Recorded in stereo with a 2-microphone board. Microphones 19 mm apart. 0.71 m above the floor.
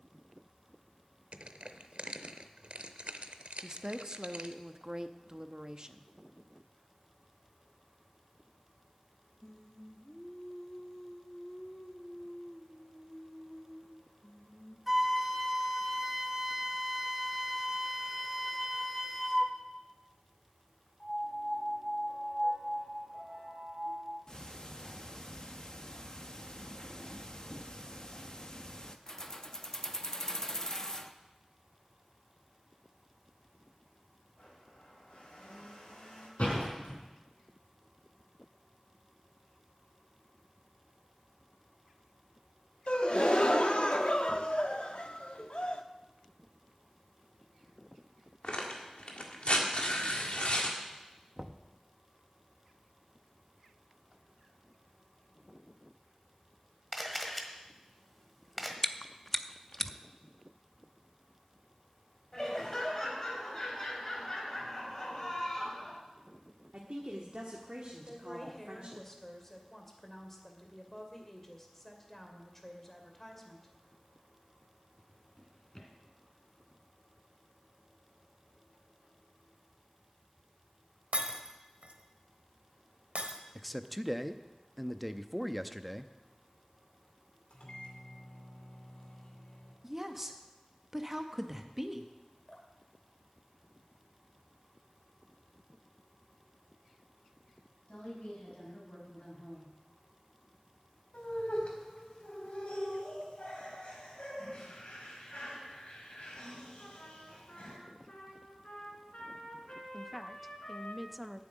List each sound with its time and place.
1.3 s crushing: 70° right (ahead or behind), 0.7 m
3.6 s a woman speaking: 35° right (ahead or behind), 0.6 m
9.4 s singing: 35° left (ahead or behind), 1.2 m
14.9 s a flute: 15° right (ahead or behind), 1.3 m
21.0 s a piano: 60° left (ahead or behind), 5.5 m
24.3 s ticking: 35° left (ahead or behind), 0.7 m
29.1 s keys jangling: 30° left (ahead or behind), 0.7 m
34.4 s a blender: 75° left (ahead or behind), 4.5 m
36.4 s a door slam: 80° left, 4.5 m
42.9 s a gasp: 60° left (ahead or behind), 0.8 m
48.4 s tearing paper: 65° left (ahead or behind), 1.7 m
51.4 s knocking: 20° right (ahead or behind), 0.7 m
56.9 s a camera shutter: 10° left (ahead or behind), 1.4 m
58.8 s chewing: 10° left (ahead or behind), 0.5 m
62.3 s laughter: 30° left (ahead or behind), 4.5 m
66.7 s a woman speaking: 60° right (ahead or behind), 1.4 m
68.0 s a woman speaking: 20° left (ahead or behind), 2 m
75.0 s a drawer: 25° left (ahead or behind), 2.5 m
81.1 s breaking glass: 85° right, 1.2 m
83.5 s a man speaking: 5° left (ahead or behind), 0.6 m
87.5 s a microwave: 65° left (ahead or behind), 2.5 m
89.8 s a woman speaking: 15° right (ahead or behind), 1.0 m
92.5 s dripping: 35° left (ahead or behind), 1.8 m
97.9 s a woman speaking: 75° left (ahead or behind), 5.5 m
101.1 s laughter: 70° left (ahead or behind), 4 m
106.8 s a trumpet: 70° left (ahead or behind), 2.5 m
109.9 s a woman speaking: 5° right (ahead or behind), 0.5 m